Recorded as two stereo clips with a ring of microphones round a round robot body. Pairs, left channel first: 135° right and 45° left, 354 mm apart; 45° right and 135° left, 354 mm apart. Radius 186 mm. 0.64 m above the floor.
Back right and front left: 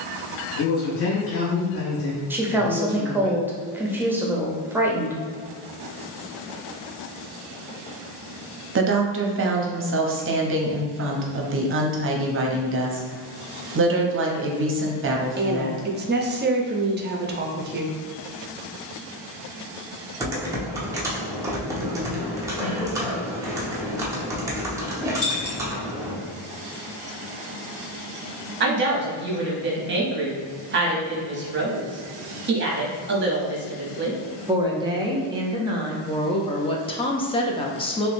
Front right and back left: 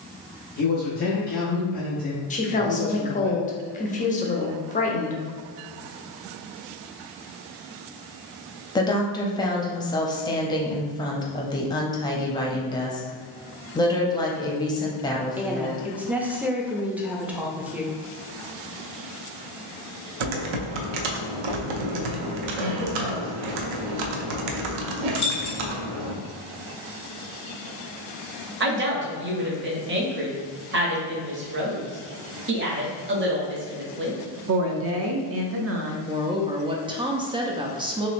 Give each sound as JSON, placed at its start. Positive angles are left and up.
{"t": 0.6, "sound": "a man speaking", "azimuth_deg": -100, "distance_m": 1.0}
{"t": 2.3, "sound": "a woman speaking", "azimuth_deg": -30, "distance_m": 0.7}
{"t": 8.8, "sound": "a woman speaking", "azimuth_deg": 25, "distance_m": 0.7}
{"t": 15.4, "sound": "a woman speaking", "azimuth_deg": 55, "distance_m": 0.6}
{"t": 20.2, "sound": "typing on a keyboard", "azimuth_deg": 125, "distance_m": 0.6}
{"t": 25.1, "sound": "keys jangling", "azimuth_deg": -100, "distance_m": 1.2}
{"t": 28.6, "sound": "a woman speaking", "azimuth_deg": 90, "distance_m": 1.2}
{"t": 34.5, "sound": "a woman speaking", "azimuth_deg": 115, "distance_m": 0.7}
{"t": 36.0, "sound": "a woman speaking", "azimuth_deg": 180, "distance_m": 0.5}